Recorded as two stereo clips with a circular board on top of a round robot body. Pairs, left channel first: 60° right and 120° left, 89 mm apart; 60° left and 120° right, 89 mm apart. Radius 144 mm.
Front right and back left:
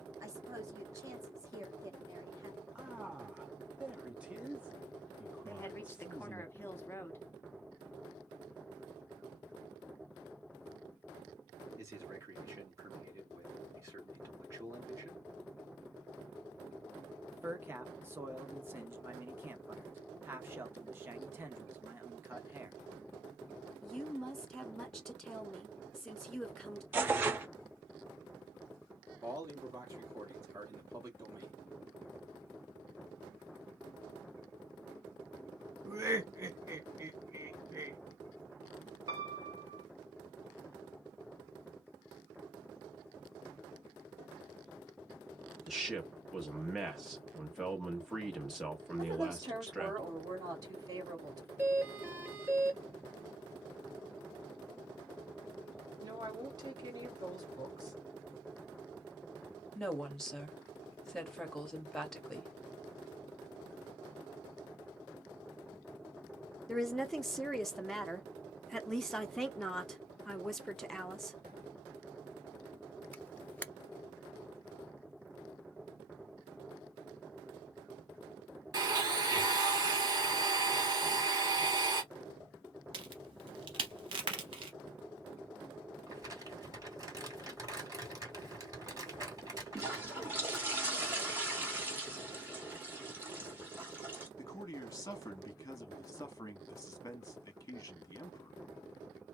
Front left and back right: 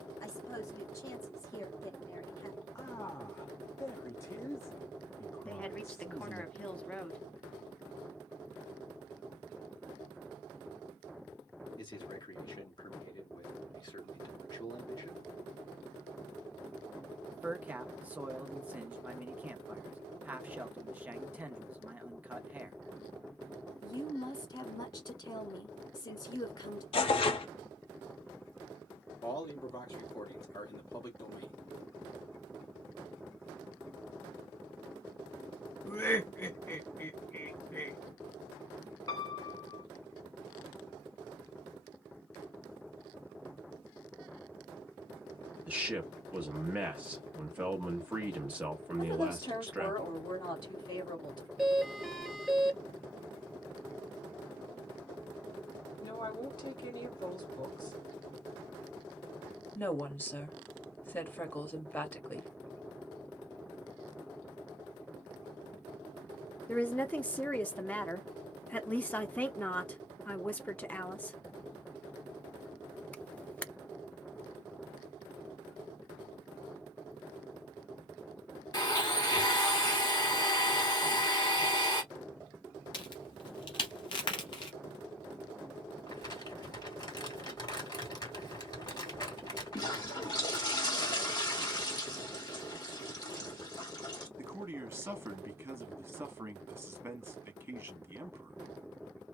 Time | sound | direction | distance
0.2 | a woman speaking | 95° left | 1.6 m
2.8 | a man speaking | 60° left | 0.8 m
5.5 | a woman speaking | 10° right | 1.1 m
11.8 | a man speaking | 75° left | 1.6 m
17.3 | a man speaking | 175° left | 1.1 m
23.8 | a woman speaking | 30° left | 1.6 m
26.9 | tearing paper | 55° left | 0.6 m
29.2 | a man speaking | 85° left | 1.9 m
35.9 | laughter | 105° left | 1.0 m
39.1 | a piano | 95° left | 1.4 m
45.6 | a man speaking | 160° right | 1.2 m
49.0 | a woman speaking | 85° left | 2 m
51.6 | a doorbell | 150° left | 1.3 m
56.0 | a woman speaking | 85° left | 2 m
59.8 | a woman speaking | 20° left | 1.3 m
66.7 | a woman speaking | 25° left | 0.9 m
73.1 | a camera shutter | straight ahead | 0.5 m
78.7 | a blender | 90° left | 1.5 m
82.9 | a crack | 95° left | 0.5 m
86.1 | crumpling | 85° left | 2.5 m
89.7 | a toilet flushing | 60° left | 1.9 m
94.4 | a man speaking | 75° right | 1.3 m